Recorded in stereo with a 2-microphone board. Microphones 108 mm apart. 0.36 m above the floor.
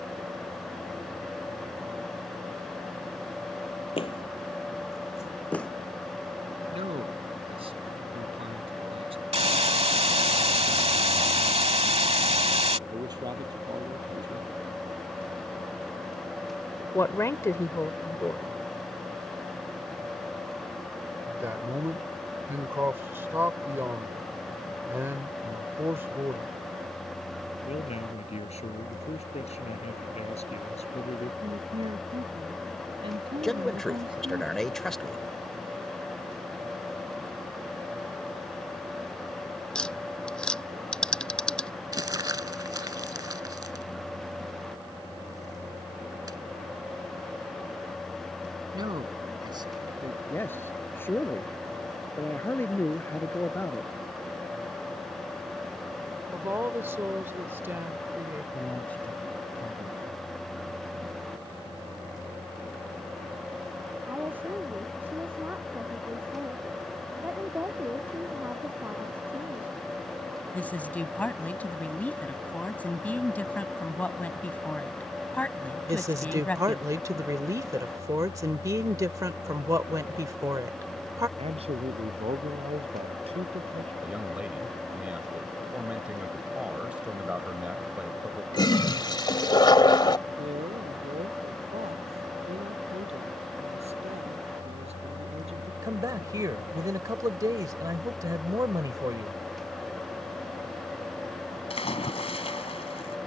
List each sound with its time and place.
4.0 s footsteps: 60° left (ahead or behind); by 5.7 s 10° left (ahead or behind)
6.7 s a man speaking: 60° right (ahead or behind)
9.3 s a hiss: 70° right (ahead or behind)
12.9 s a man speaking: 40° right (ahead or behind)
16.9 s a woman speaking: 25° left (ahead or behind)
21.3 s a man speaking: 20° right (ahead or behind)
27.6 s a man speaking: 80° left
31.4 s a woman speaking: 50° right (ahead or behind)
33.4 s a man speaking: 5° left (ahead or behind)
39.8 s tapping: 10° left (ahead or behind)
41.9 s crumpling: 35° right (ahead or behind)
48.7 s a man speaking: 40° right (ahead or behind)
50.3 s a man speaking: 20° left (ahead or behind)
56.3 s a woman speaking: 20° right (ahead or behind)
58.5 s a man speaking: 15° left (ahead or behind)
64.0 s a woman speaking: 15° right (ahead or behind)
70.5 s a woman speaking: 15° left (ahead or behind)
75.8 s a woman speaking: 30° right (ahead or behind)
81.4 s a man speaking: 70° right (ahead or behind)
84.0 s a man speaking: 15° right (ahead or behind)
88.5 s a toilet flushing: 45° left (ahead or behind)
90.3 s a woman speaking: 80° right
95.8 s a man speaking: 35° right (ahead or behind)
101.7 s a splash: 65° left (ahead or behind)